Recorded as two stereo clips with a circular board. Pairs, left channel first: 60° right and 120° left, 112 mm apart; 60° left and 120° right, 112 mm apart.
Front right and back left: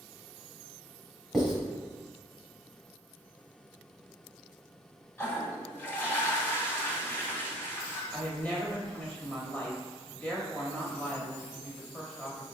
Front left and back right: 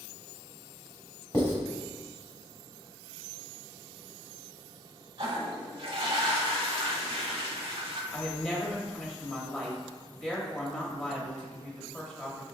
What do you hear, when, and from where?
1.3 s writing: 30° left, 1.6 m
5.2 s a toilet flushing: 125° right, 0.9 m
8.1 s a woman speaking: 10° right, 0.9 m